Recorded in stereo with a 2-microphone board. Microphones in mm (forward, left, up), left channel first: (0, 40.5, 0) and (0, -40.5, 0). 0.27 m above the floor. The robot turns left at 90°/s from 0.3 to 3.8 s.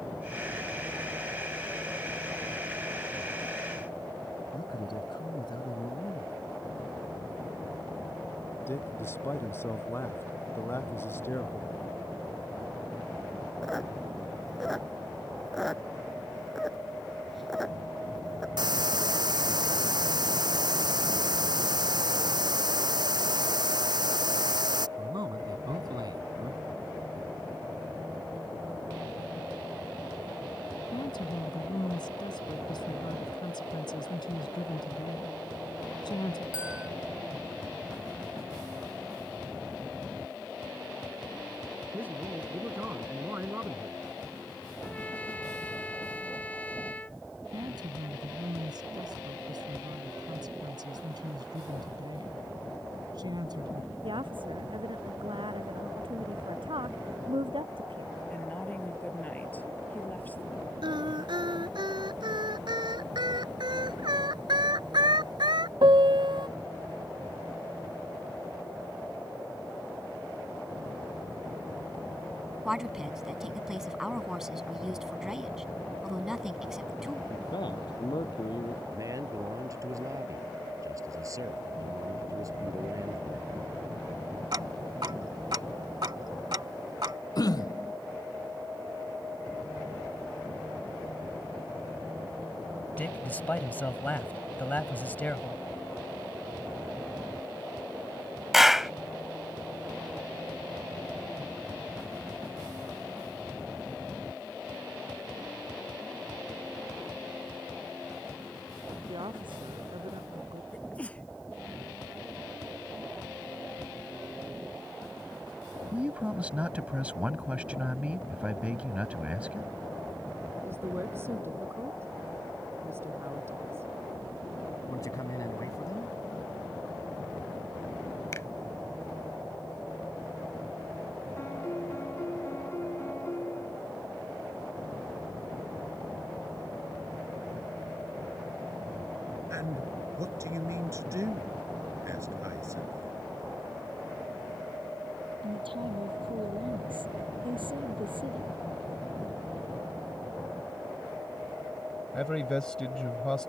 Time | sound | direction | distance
4.5 | a man speaking | 65° left (ahead or behind) | ?
8.7 | a man speaking | 30° left (ahead or behind) | ?
13.6 | a squeak | centre (ahead or behind) | ?
18.6 | a hiss | 60° right (ahead or behind) | ?
25.0 | a man speaking | 55° right (ahead or behind) | ?
30.9 | a woman speaking | 65° left (ahead or behind) | ?
36.5 | a bell | 15° right (ahead or behind) | ?
41.9 | a man speaking | 25° right (ahead or behind) | ?
44.8 | a trumpet | 20° left (ahead or behind) | ?
47.5 | a woman speaking | 60° right (ahead or behind) | ?
54.0 | a woman speaking | 80° right | ?
58.3 | a woman speaking | 20° left (ahead or behind) | ?
60.8 | singing | 65° right (ahead or behind) | ?
65.8 | a piano | 65° right (ahead or behind) | ?
72.7 | a woman speaking | 5° right (ahead or behind) | ?
77.3 | a man speaking | 60° left (ahead or behind) | ?
78.9 | a man speaking | 40° right (ahead or behind) | ?
84.5 | ticking | 55° right (ahead or behind) | ?
87.3 | throat clearing | 50° left (ahead or behind) | ?
93.0 | a man speaking | 20° left (ahead or behind) | ?
98.5 | a clap | 5° right (ahead or behind) | ?
109.1 | a woman speaking | 75° right (ahead or behind) | ?
110.7 | a sneeze | 15° left (ahead or behind) | ?
115.9 | a man speaking | 15° right (ahead or behind) | ?
120.7 | a woman speaking | 30° right (ahead or behind) | ?
124.9 | a man speaking | 45° left (ahead or behind) | ?
128.3 | a finger snap | 40° left (ahead or behind) | ?
131.4 | a piano | 30° left (ahead or behind) | ?
139.5 | a man speaking | 35° right (ahead or behind) | ?
145.4 | a woman speaking | 80° right | ?
152.1 | a man speaking | 10° left (ahead or behind) | ?